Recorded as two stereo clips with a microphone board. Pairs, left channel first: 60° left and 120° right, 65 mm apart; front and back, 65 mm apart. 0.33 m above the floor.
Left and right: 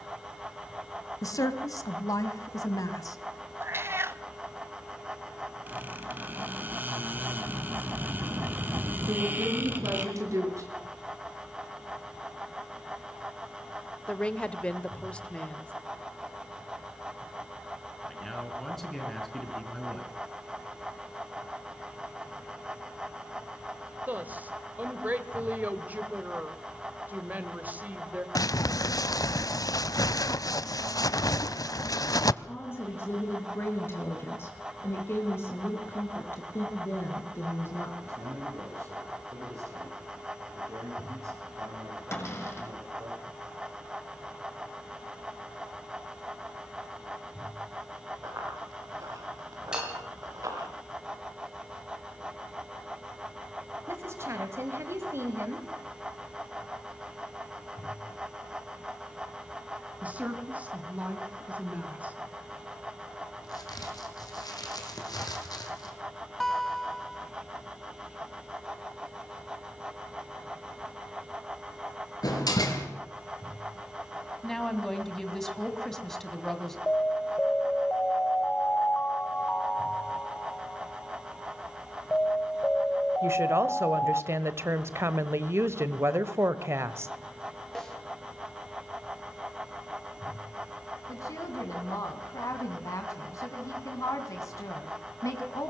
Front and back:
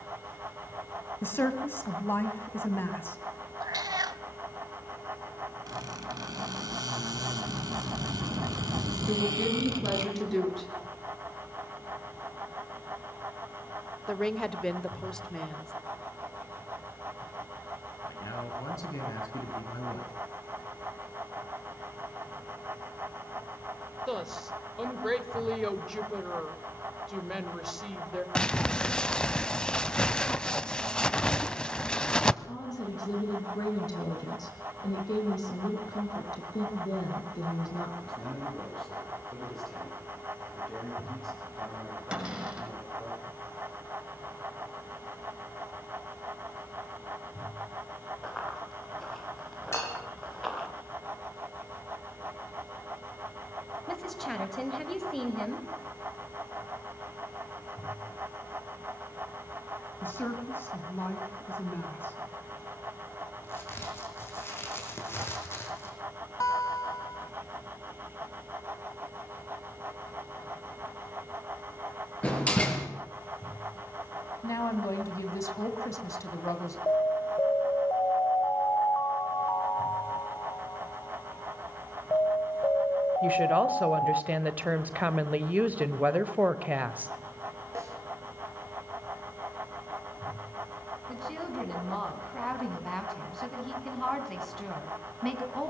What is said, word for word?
The surface of life is a mask. It will give me pleasure to do it. The ring had been the postman's. I now once again ask you to be my wife. Thus, ungratefully, O Jupiter, do men receive their Hans had exhibited brain intelligence, and it gave me some little comfort to think then that he was not. None of the books. Look at this tank. Very peace, Missus Chatterton, have you seen him? The surface of life is a mask. Now I'm going to give this whole Christmas to the Ruggles. You should also understand the terms commonly used in weather forecasts. The children and Maud crowding about him so that he can hardly stir make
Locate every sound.
1.2 s a woman speaking: 50° left, 1.8 m
3.6 s a cat meowing: 170° right, 0.6 m
5.7 s a squeak: straight behind, 2.5 m
9.1 s a woman speaking: 85° right, 6 m
14.1 s a woman speaking: 50° left, 0.9 m
18.1 s a man speaking: 25° right, 4.5 m
24.1 s a woman speaking: 100° right, 1.4 m
28.4 s crumpling: 75° left, 0.7 m
32.4 s a woman speaking: 10° left, 4 m
38.0 s a man speaking: 85° right, 10 m
42.1 s a cupboard door: 105° left, 6.5 m
48.2 s running footsteps: 85° right, 8 m; by 50.7 s 95° right, 6.5 m
49.7 s a bell: 45° right, 6 m
53.9 s a woman speaking: 85° right, 1.8 m
60.0 s a woman speaking: 55° right, 3 m
63.4 s a crack: 50° left, 4 m
66.4 s a guitar: 25° right, 0.9 m
72.2 s a door slam: 70° left, 5 m
74.4 s a woman speaking: 25° right, 2.5 m
76.9 s an alarm: straight ahead, 1.2 m
83.2 s a woman speaking: 125° right, 1.2 m
87.8 s a snare drum: 140° left, 3.5 m
91.1 s a woman speaking: 85° left, 3 m